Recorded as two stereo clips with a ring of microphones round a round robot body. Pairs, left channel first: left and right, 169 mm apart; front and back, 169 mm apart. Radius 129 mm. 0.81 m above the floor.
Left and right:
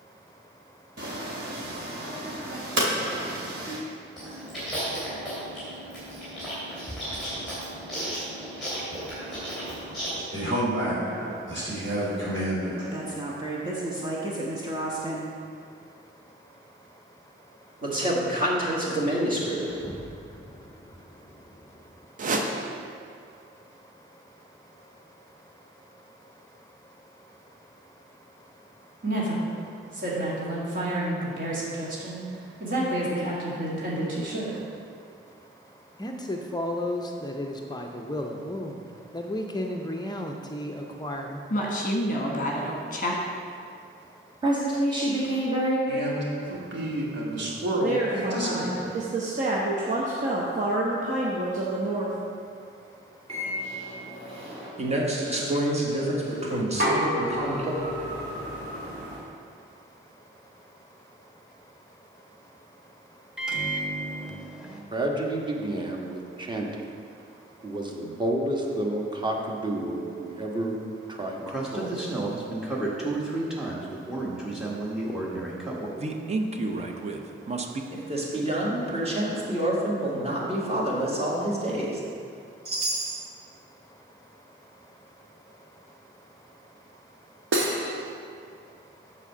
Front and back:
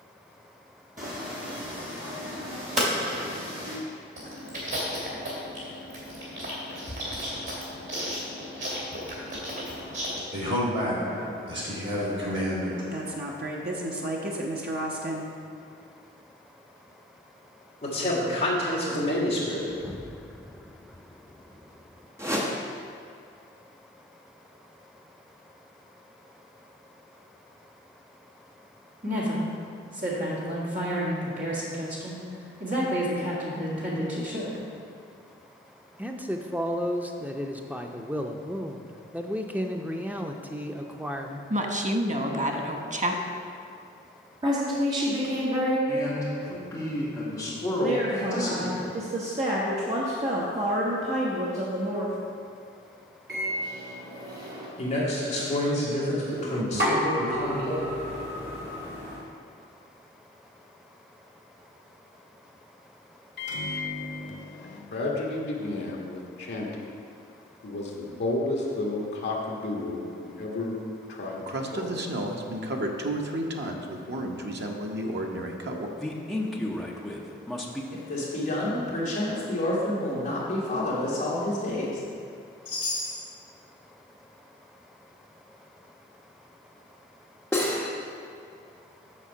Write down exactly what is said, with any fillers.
Did you come back? I see you haven't commanded. That's not very businesslike, is it, Mister Austin? Let's have the contents of the manuscript. Never, said Magdalen, firing at the bare suggestion, exactly as the captain had intended she should. Hence it follows that it is by the will of Moon that we can in reality acquire much you know about it, old chap. Presently she became very and being in this world. There is the staff which once fell far in the pine woods of the north. He next explains the difference between silver and copper. Tragedy began with Chanty, who was the boldest little cockadoodle who ever tried. The crust of the snow has been covered two or three times with worms resembling the ordinary cutworm. The ink you write with must be... If this be done, perchance the orphan will not be fatherless all his days.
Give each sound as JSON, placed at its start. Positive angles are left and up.
{"t": 1.0, "sound": "footsteps", "azimuth_deg": -130, "distance_m": 1.2}
{"t": 2.8, "sound": "hammering", "azimuth_deg": -120, "distance_m": 2.0}
{"t": 4.2, "sound": "chewing", "azimuth_deg": 180, "distance_m": 2.5}
{"t": 10.3, "sound": "a man speaking", "azimuth_deg": -155, "distance_m": 3.0}
{"t": 12.9, "sound": "a woman speaking", "azimuth_deg": -160, "distance_m": 0.7}
{"t": 17.8, "sound": "a man speaking", "azimuth_deg": -50, "distance_m": 1.9}
{"t": 19.7, "sound": "an explosion", "azimuth_deg": 85, "distance_m": 0.6}
{"t": 22.2, "sound": "a whoosh", "azimuth_deg": -110, "distance_m": 0.7}
{"t": 29.0, "sound": "a woman speaking", "azimuth_deg": -135, "distance_m": 1.8}
{"t": 36.0, "sound": "a man speaking", "azimuth_deg": 110, "distance_m": 0.5}
{"t": 41.5, "sound": "a woman speaking", "azimuth_deg": 135, "distance_m": 1.0}
{"t": 44.4, "sound": "a woman speaking", "azimuth_deg": -135, "distance_m": 1.1}
{"t": 45.9, "sound": "a man speaking", "azimuth_deg": -80, "distance_m": 2.0}
{"t": 47.8, "sound": "a woman speaking", "azimuth_deg": -130, "distance_m": 0.7}
{"t": 53.3, "sound": "a microwave", "azimuth_deg": -155, "distance_m": 2.0}
{"t": 54.8, "sound": "a man speaking", "azimuth_deg": -45, "distance_m": 1.6}
{"t": 56.7, "sound": "knocking", "azimuth_deg": -140, "distance_m": 1.9}
{"t": 63.4, "sound": "a microwave", "azimuth_deg": -5, "distance_m": 1.1}
{"t": 64.9, "sound": "a man speaking", "azimuth_deg": -25, "distance_m": 1.3}
{"t": 71.4, "sound": "a man speaking", "azimuth_deg": -175, "distance_m": 0.9}
{"t": 76.0, "sound": "a man speaking", "azimuth_deg": -90, "distance_m": 0.7}
{"t": 77.9, "sound": "a man speaking", "azimuth_deg": -40, "distance_m": 2.0}
{"t": 82.7, "sound": "a chime", "azimuth_deg": -65, "distance_m": 2.5}
{"t": 87.5, "sound": "cutlery clinking", "azimuth_deg": -85, "distance_m": 1.0}